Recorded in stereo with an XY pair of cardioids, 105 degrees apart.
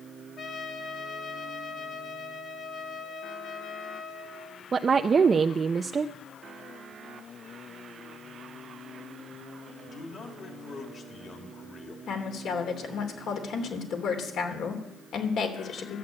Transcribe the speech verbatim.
What might your name be, mister? Do not reproach the young Korea. Baron Syalovich at once called attention to the word scoundrel, and begged that it should be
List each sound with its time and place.
0.4 s a trumpet: 50° left, 2.5 m
4.7 s a woman speaking: 35° right, 0.5 m
9.9 s a man speaking: 40° left, 2.5 m
12.1 s a woman speaking: 65° left, 3 m